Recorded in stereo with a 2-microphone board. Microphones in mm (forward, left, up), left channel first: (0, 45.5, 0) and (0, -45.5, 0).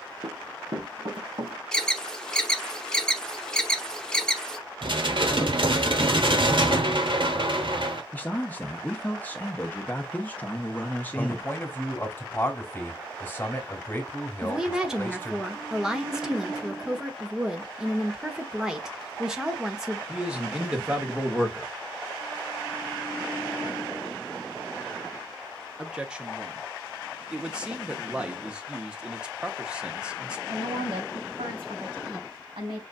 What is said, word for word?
Besides that, we felt savage about his trying to run us in. From the point of view of topography, the summit of Great Blue Hill... If we imagine, therefore, a lion stealing through a covert of wood in an imperfect light, we shall at once... He is an indefatigable worker. Objection one. It would seem that light is used in its proper sense. No one that prefers to look up and make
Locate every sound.
0.2 s running footsteps: 75° right (ahead or behind), 1.6 m
1.7 s an alarm: 10° left (ahead or behind), 0.6 m
4.8 s dishes clattering: 65° right (ahead or behind), 0.9 m
8.1 s a man speaking: 20° left (ahead or behind), 0.7 m
11.2 s a man speaking: 25° left (ahead or behind), 1.4 m
14.4 s a woman speaking: 5° right (ahead or behind), 1.0 m
20.1 s a man speaking: 10° right (ahead or behind), 1.2 m
25.8 s a man speaking: 10° right (ahead or behind), 0.8 m
30.5 s a woman speaking: 65° right (ahead or behind), 3.5 m